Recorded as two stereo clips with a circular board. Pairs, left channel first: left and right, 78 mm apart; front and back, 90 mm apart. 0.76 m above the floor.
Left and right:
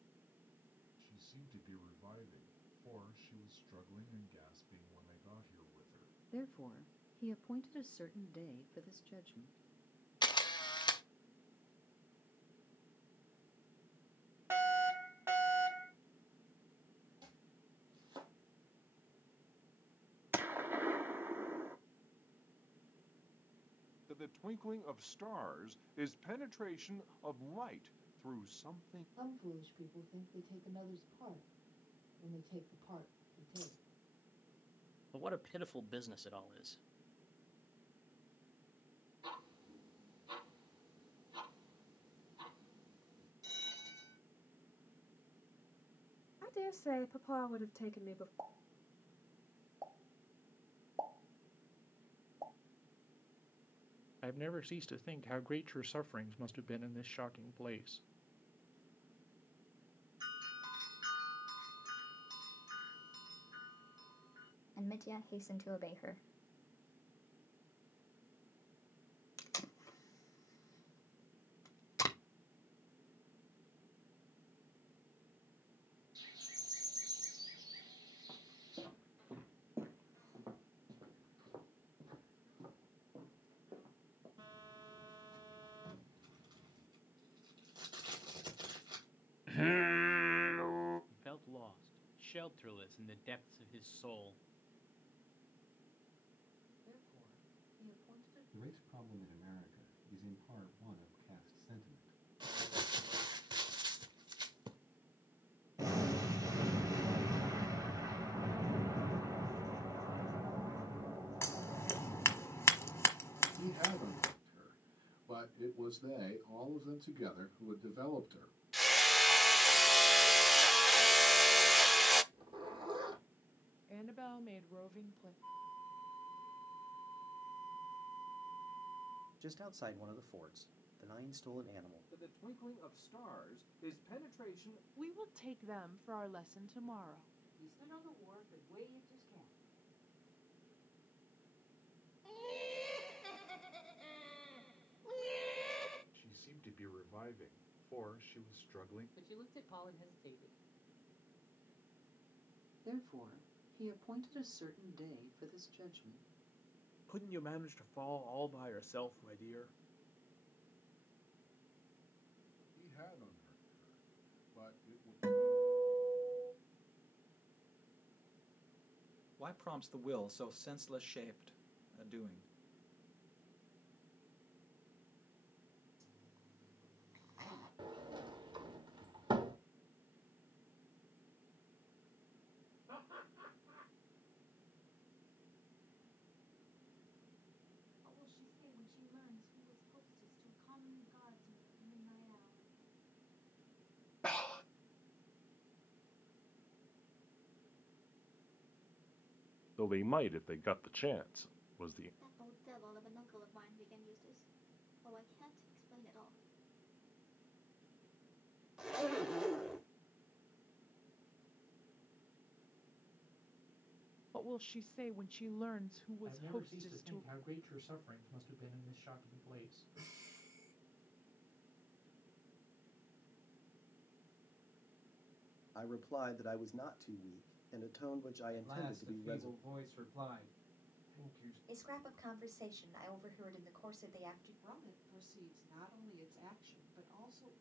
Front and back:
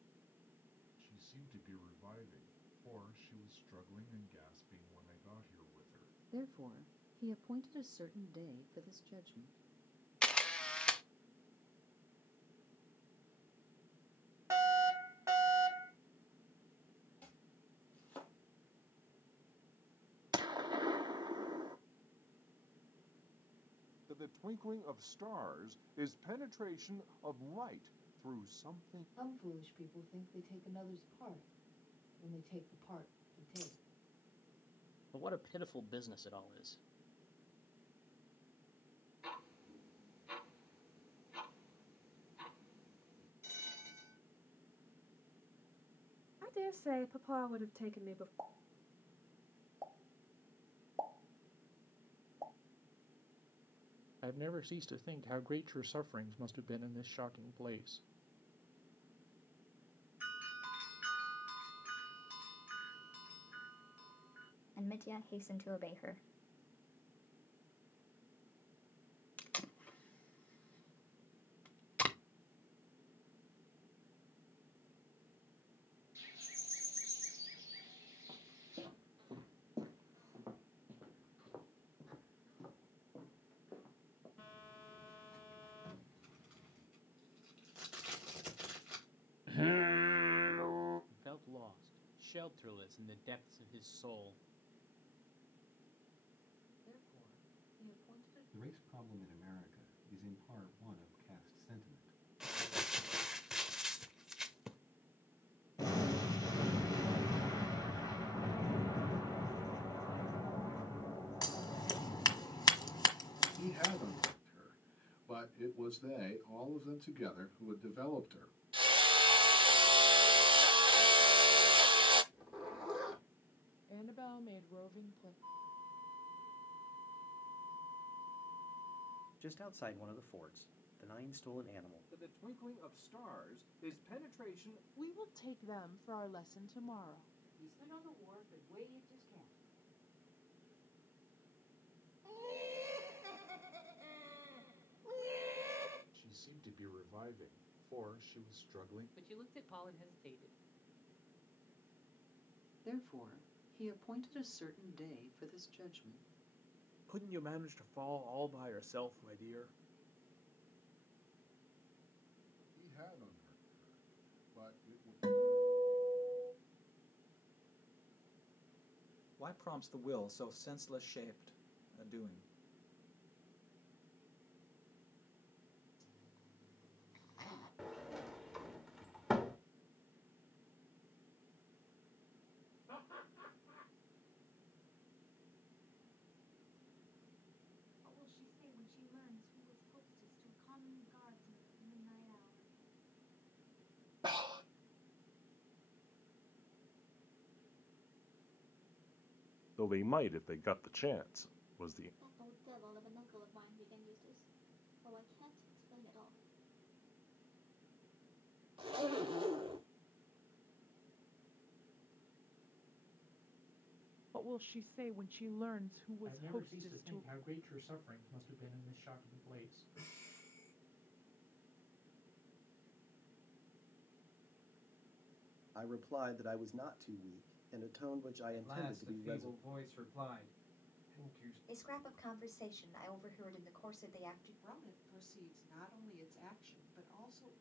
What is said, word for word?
She seemed to be reviving, for she was struggling and gasping when I got here with her. Therefore, he appointed a certain day for this judgment. The twinkling of stars is penetration of light through something. Some foolish people think they take another's part when they take the part they take. But what a pitiful business it all is. I dare say Papa would have taken me before. I've never ceased to think how great your sufferings must have been in this shocking place. And Mitya hastened to obey her. Felt lost, shelterless in the depths of his soul. Therefore, he appointed a... The race problem in America is in part one of caste sentiment. He had unlocked her, but it was they, all of them together, who had developed her. Annabelle made roving play. Just outside one of the forts, the nine stole an animal. The twinkling of stars is penetration. We will take them for our lesson tomorrow. You stood on the wharf and waved his cap. She seemed to be reviving, for she was struggling. But she looked at Paul and hesitated. Therefore, he appointed a certain day for this judgment. Couldn't you manage to fall all by yourself, my dear? He had unhurt her, but it was... Why prompts the will so senseless shaped a doing? She say when she learns who was hostess to a common gardener at midnight hour. Though they might if they got the chance, was the... That old devil of an uncle of mine began Eustace. Oh, I can't explain it all. What will she say when she learns who was I've never ceased to think to... how great your sufferings must have been in this shocking place. I replied that I was not too weak, in a tone which I intended last, to be resolute. Voice replied, a scrap of conversation I overheard in the course of the afternoon. From it proceeds not only its action, but also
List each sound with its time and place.
1.0 s a man speaking: 100° right, 5.5 m
6.3 s a woman speaking: 160° left, 0.7 m
10.2 s a camera shutter: 80° left, 0.8 m
14.5 s a fire alarm: 135° right, 2.5 m
17.2 s chopping: 70° right, 4 m
20.3 s a gunshot: 150° right, 1.0 m
24.1 s a man speaking: 170° right, 0.6 m
29.2 s a woman speaking: 80° right, 4.5 m
33.5 s a dropped coin: 90° right, 3.5 m
35.1 s a man speaking: 5° right, 0.6 m
39.2 s ticking: 95° right, 5 m
43.4 s a bell: 120° right, 3.5 m
46.4 s a woman speaking: 130° left, 1.3 m
48.4 s a pop: 130° right, 0.6 m
54.2 s a man speaking: 165° left, 0.7 m
60.2 s a doorbell: 105° right, 5 m
64.8 s a woman speaking: 55° left, 1.0 m
69.4 s tape being pulled: 70° left, 1.1 m
76.2 s a bird: 120° right, 3.5 m
78.3 s footsteps: straight behind, 1.7 m; by 84.3 s 75° right, 3 m
84.4 s a phone buzzing: 80° right, 5 m
85.8 s tape being pulled: 100° right, 4.5 m
89.5 s singing: straight behind, 1.1 m
91.1 s a man speaking: 160° left, 0.8 m
96.8 s a woman speaking: 50° right, 4 m
98.5 s a man speaking: 100° right, 6 m
102.4 s crumpling: 95° right, 0.8 m
105.8 s an explosion: 50° right, 3.5 m
111.4 s scissors: 35° left, 1.4 m
113.6 s a man speaking: 80° right, 5.5 m
118.7 s hammering: straight behind, 0.6 m
122.3 s a zipper: 95° right, 6 m
123.9 s a woman speaking: 5° left, 1.0 m
125.4 s a flute: 170° left, 1.5 m
129.4 s a man speaking: 65° right, 1.0 m
132.1 s a man speaking: 55° left, 1.5 m
135.0 s a woman speaking: 20° right, 0.6 m
137.6 s a woman speaking: 120° right, 4 m
142.2 s laughter: 170° left, 1.0 m
146.1 s a man speaking: 155° left, 1.9 m
149.2 s a man speaking: 80° left, 1.3 m
152.8 s a woman speaking: 90° right, 2 m
157.1 s a man speaking: 135° left, 0.9 m
162.8 s a man speaking: 135° left, 1.9 m
165.2 s a guitar: 140° right, 3 m
169.4 s a man speaking: 15° right, 1.1 m
176.0 s a zipper: 45° right, 3 m
177.8 s a sliding door: 95° right, 0.8 m
182.9 s laughter: 55° right, 4 m
188.0 s a woman speaking: 110° right, 5 m
194.2 s breathing: 165° left, 1.3 m
199.8 s a man speaking: 35° left, 0.5 m
202.2 s a woman speaking: 175° right, 1.7 m
208.8 s a zipper: 170° right, 1.4 m
214.3 s a woman speaking: 150° left, 0.5 m
216.2 s a man speaking: 120° right, 3.5 m
219.9 s breathing: 60° right, 3 m
225.8 s a man speaking: 130° left, 1.4 m
228.5 s a man speaking: 105° right, 3.5 m
231.7 s a woman speaking: 55° right, 4 m
234.6 s a woman speaking: 85° right, 4 m